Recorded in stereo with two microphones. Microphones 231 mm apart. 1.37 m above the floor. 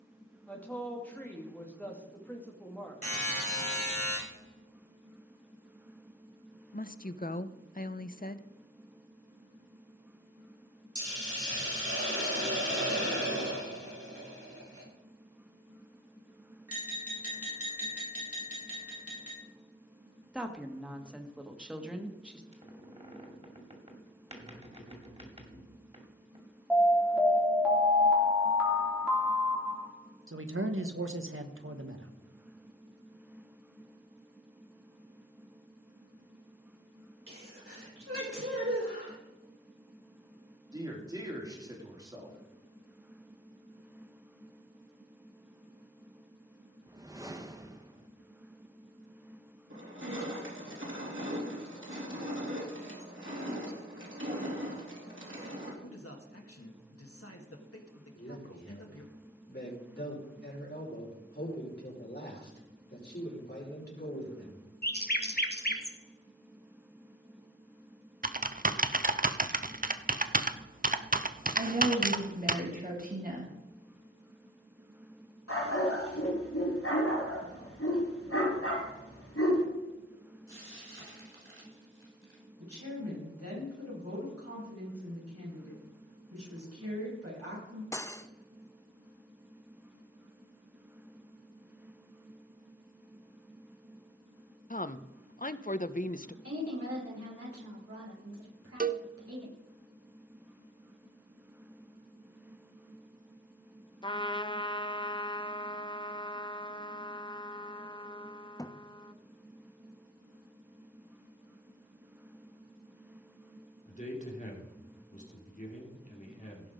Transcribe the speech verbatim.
A tall tree was thus the principal mark. Must you go? I only said. Stop your nonsense, little children. She's... So he turned his horse's head toward the meadow. Dear, dear, she said to herself. At her elbow, hoping till the last that she would invite him to go with them. I know you've married Troutina. The chairman then put a vote of confidence in the candidate, which was carried by acclamation. Come, I'm for the Venus to... Anything rather than have that child brought up in such a practical pagan. The day to heaven was the beginning and the end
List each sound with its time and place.
0.5 s a woman speaking: 5° left (ahead or behind), 2 m
3.0 s a buzzer: 80° right, 7 m
6.7 s a woman speaking: 40° left (ahead or behind), 0.6 m
10.9 s a hiss: 80° right, 6 m
16.7 s tapping: 80° right, 5 m
20.3 s a woman speaking: 5° right (ahead or behind), 1.5 m
22.5 s a squeak: 25° right (ahead or behind), 2.5 m
26.7 s an alarm: centre (ahead or behind), 3.5 m
30.3 s a man speaking: 65° right (ahead or behind), 1.2 m
37.3 s a sneeze: 65° right (ahead or behind), 5.5 m
40.7 s a man speaking: 15° right (ahead or behind), 3 m
46.9 s a whoosh: 15° right (ahead or behind), 1.1 m
49.7 s crushing: 60° right (ahead or behind), 3 m
55.8 s a man speaking: 75° left (ahead or behind), 1.5 m
58.1 s a man speaking: 45° left (ahead or behind), 5 m
64.8 s a bird: 45° left (ahead or behind), 1.2 m
68.2 s typing on a keyboard: 35° right (ahead or behind), 0.6 m
71.5 s a woman speaking: 35° right (ahead or behind), 2.5 m
75.5 s a dog barking: 80° left, 4.5 m
80.5 s frying: 60° right (ahead or behind), 6 m
82.6 s a woman speaking: 90° right, 7 m
87.9 s cutlery clinking: 10° left (ahead or behind), 0.6 m
94.7 s a woman speaking: 35° left (ahead or behind), 0.6 m
96.4 s a woman speaking: 85° right, 4.5 m
98.8 s a cowbell: 40° right (ahead or behind), 0.5 m
104.0 s a trumpet: 20° left (ahead or behind), 0.5 m
108.6 s a thud: 15° left (ahead or behind), 0.7 m
113.8 s a man speaking: 35° left (ahead or behind), 3 m